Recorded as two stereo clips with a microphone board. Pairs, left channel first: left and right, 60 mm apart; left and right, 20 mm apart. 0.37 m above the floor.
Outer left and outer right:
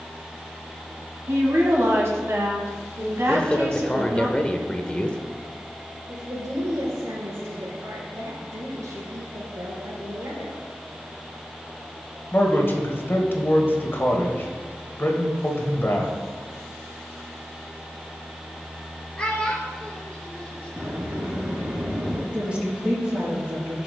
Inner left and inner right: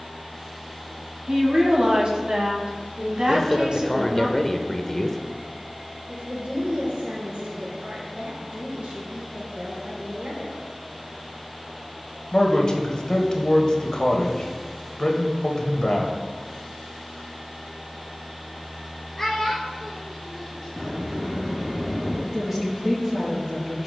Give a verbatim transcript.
He realized that, in Let's that set up the case, it car would and get not. ready, agreed the youth. If we didn't get samples to the car, that baby should be fulfilled a day later. Margot took a step towards the cottage. Breton pulled him back. There was complete silence after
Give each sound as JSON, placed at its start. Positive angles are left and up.
{"t": 1.3, "sound": "a woman speaking", "side_deg": -50, "distance_m": 2.0}
{"t": 3.3, "sound": "a man speaking", "side_deg": 20, "distance_m": 0.8}
{"t": 6.1, "sound": "a woman speaking", "side_deg": -65, "distance_m": 3.0}
{"t": 12.3, "sound": "a man speaking", "side_deg": 40, "distance_m": 1.9}
{"t": 19.2, "sound": "a child speaking", "side_deg": 10, "distance_m": 4.5}
{"t": 20.8, "sound": "a sliding door", "side_deg": -25, "distance_m": 2.5}
{"t": 22.3, "sound": "a woman speaking", "side_deg": -20, "distance_m": 4.5}